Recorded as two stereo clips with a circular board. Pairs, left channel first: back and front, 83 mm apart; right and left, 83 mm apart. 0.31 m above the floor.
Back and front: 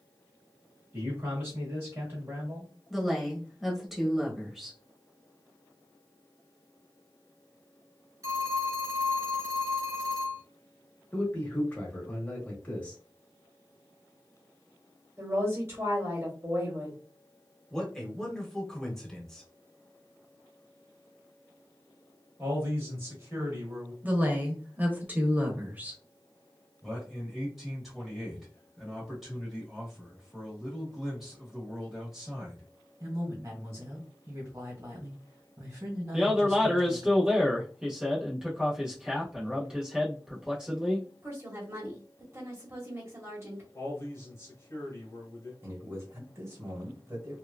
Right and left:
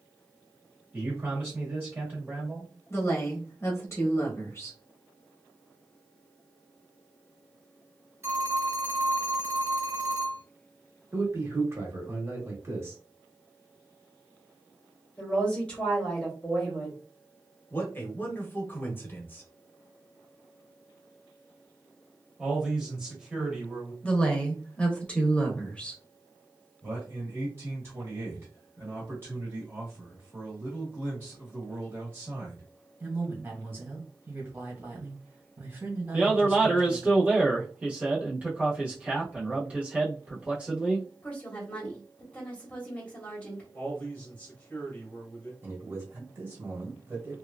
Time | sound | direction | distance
0.9 | a man speaking | 40° left | 1.1 m
2.9 | a woman speaking | 85° right | 1.2 m
8.2 | a phone ringing | 40° left | 1.7 m
11.1 | a man speaking | 120° left | 1.2 m
15.2 | a woman speaking | 30° right | 1.5 m
17.7 | a man speaking | 105° right | 0.9 m
22.4 | a man speaking | 20° left | 1.2 m
24.0 | a woman speaking | 35° right | 0.9 m
26.8 | a man speaking | 85° left | 1.2 m
33.0 | a woman speaking | 40° left | 1.8 m
36.1 | a man speaking | 60° left | 1.2 m
41.2 | a woman speaking | 25° right | 1.2 m
43.7 | a man speaking | 150° right | 1.1 m
45.6 | a man speaking | 40° left | 1.8 m